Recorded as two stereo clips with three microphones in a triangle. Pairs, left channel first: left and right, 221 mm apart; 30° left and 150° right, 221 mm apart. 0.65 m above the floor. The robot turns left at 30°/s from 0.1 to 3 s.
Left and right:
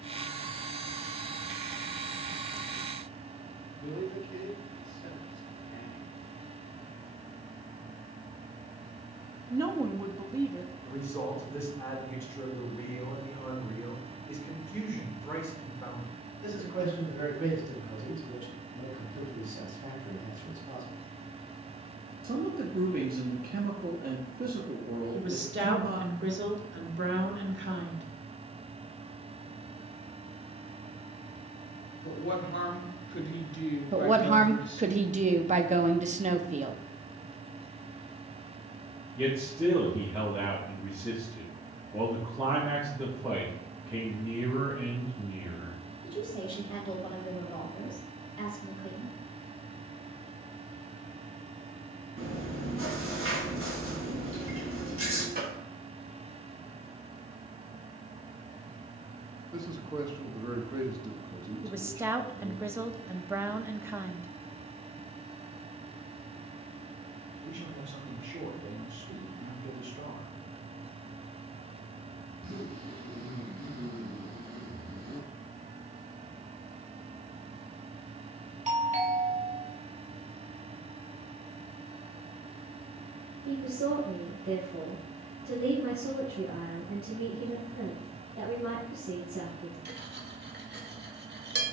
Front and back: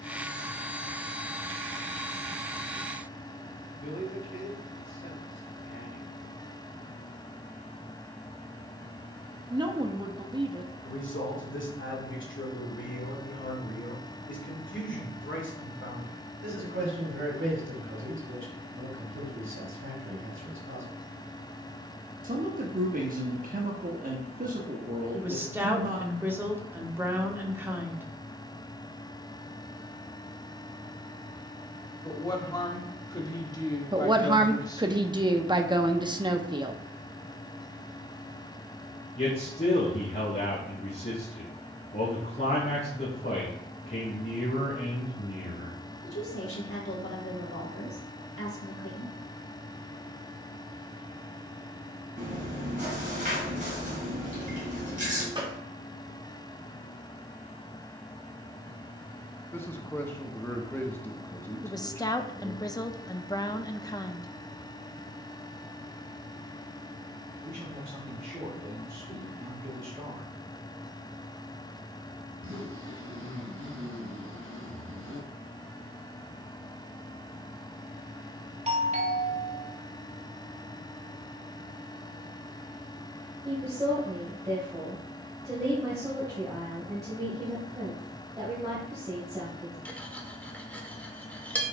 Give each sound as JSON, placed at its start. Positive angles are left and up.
{"t": 3.8, "sound": "a man speaking", "azimuth_deg": 55, "distance_m": 2.5}
{"t": 9.5, "sound": "a woman speaking", "azimuth_deg": -130, "distance_m": 0.7}
{"t": 10.8, "sound": "a man speaking", "azimuth_deg": 15, "distance_m": 2.0}
{"t": 16.4, "sound": "a man speaking", "azimuth_deg": -140, "distance_m": 2.5}
{"t": 22.2, "sound": "a man speaking", "azimuth_deg": -115, "distance_m": 1.0}
{"t": 25.1, "sound": "a woman speaking", "azimuth_deg": -70, "distance_m": 1.3}
{"t": 32.0, "sound": "a woman speaking", "azimuth_deg": 100, "distance_m": 1.0}
{"t": 33.9, "sound": "a woman speaking", "azimuth_deg": -100, "distance_m": 0.6}
{"t": 39.2, "sound": "a man speaking", "azimuth_deg": -15, "distance_m": 2.5}
{"t": 46.0, "sound": "a woman speaking", "azimuth_deg": 25, "distance_m": 2.5}
{"t": 52.2, "sound": "chewing", "azimuth_deg": -95, "distance_m": 3.0}
{"t": 55.4, "sound": "a gunshot", "azimuth_deg": -90, "distance_m": 1.2}
{"t": 59.5, "sound": "a man speaking", "azimuth_deg": -40, "distance_m": 1.0}
{"t": 61.6, "sound": "a woman speaking", "azimuth_deg": -25, "distance_m": 0.6}
{"t": 67.4, "sound": "a man speaking", "azimuth_deg": -75, "distance_m": 3.0}
{"t": 72.3, "sound": "a zipper", "azimuth_deg": -135, "distance_m": 3.0}
{"t": 78.7, "sound": "a doorbell", "azimuth_deg": -115, "distance_m": 1.5}
{"t": 83.5, "sound": "a woman speaking", "azimuth_deg": -75, "distance_m": 2.5}
{"t": 89.8, "sound": "cutlery clinking", "azimuth_deg": -55, "distance_m": 1.1}